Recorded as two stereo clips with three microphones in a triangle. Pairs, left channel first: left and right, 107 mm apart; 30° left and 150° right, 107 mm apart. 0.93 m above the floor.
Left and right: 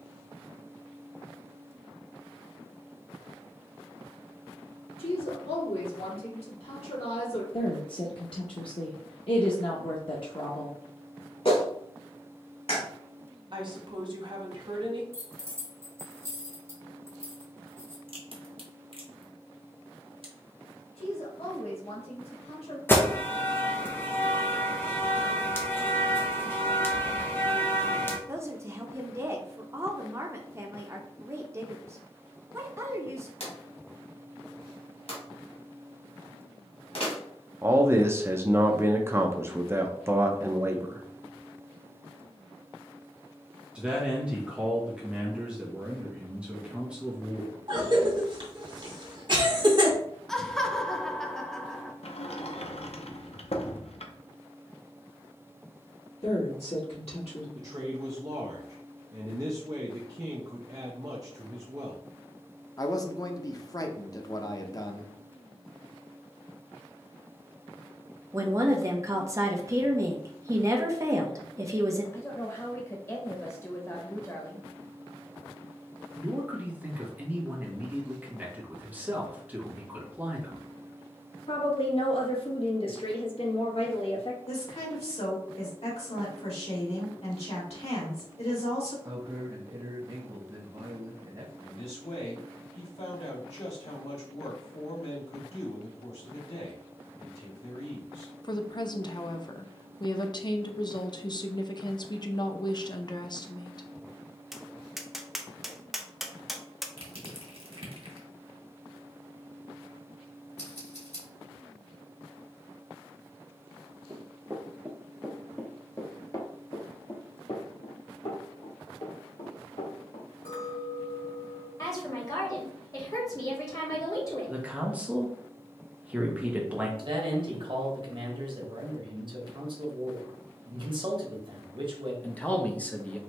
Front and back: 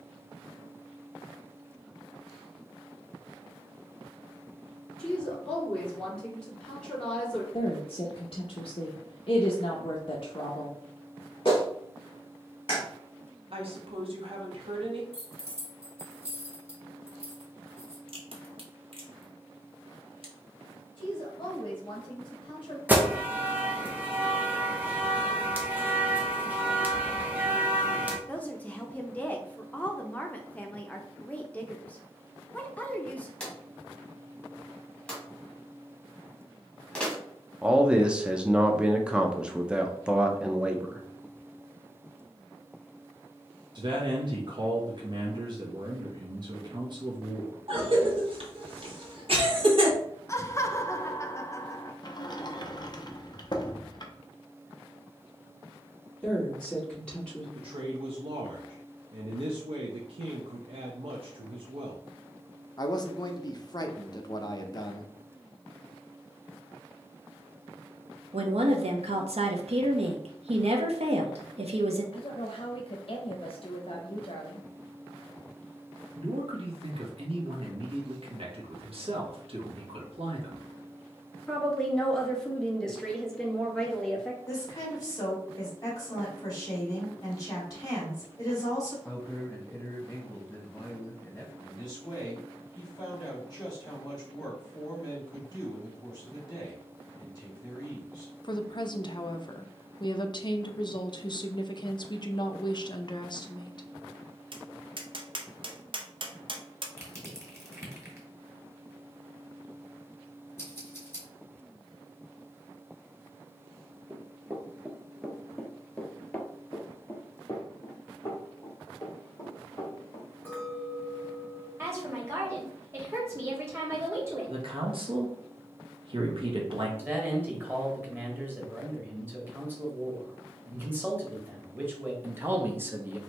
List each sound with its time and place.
5.0 s a woman speaking: 110° left, 2.5 m
7.5 s a woman speaking: 60° left, 0.7 m
11.4 s a clap: 65° left, 2 m
13.5 s a woman speaking: 130° right, 1.3 m
15.1 s keys jangling: 155° right, 1.5 m
18.1 s a crack: 120° right, 1.3 m
21.0 s a woman speaking: 70° left, 1.4 m
22.9 s an alarm: 145° left, 0.8 m
28.3 s a woman speaking: 40° right, 0.6 m
33.4 s a drawer: 110° left, 1.7 m
37.6 s a man speaking: 80° right, 0.5 m
43.8 s a man speaking: 170° right, 1.0 m
47.7 s a cough: 130° right, 1.7 m
50.3 s laughter: 10° left, 0.5 m
52.0 s a sliding door: 75° left, 0.5 m
56.2 s a woman speaking: 110° left, 2.5 m
57.5 s a man speaking: 145° right, 0.7 m
62.8 s a man speaking: 55° left, 0.7 m
68.3 s a woman speaking: 150° right, 0.8 m
72.1 s a woman speaking: 30° left, 0.8 m
76.2 s a man speaking: 165° right, 1.5 m
81.5 s a woman speaking: 115° left, 1.4 m
84.5 s a woman speaking: 85° left, 2.5 m
89.0 s a man speaking: 45° right, 0.8 m
91.6 s a man speaking: 80° left, 2.5 m
98.4 s a woman speaking: 60° left, 0.5 m
104.5 s tapping: straight behind, 0.5 m
107.0 s crushing: 90° right, 1.7 m
110.6 s scissors: 95° left, 2.5 m
114.1 s running footsteps: 100° right, 1.0 m; by 120.3 s 85° left, 2.5 m
120.5 s a clink: 100° left, 2 m
121.8 s a woman speaking: 145° left, 2 m
124.5 s a man speaking: 165° right, 1.2 m
127.0 s a man speaking: 85° right, 1.4 m
132.2 s a man speaking: 155° left, 0.8 m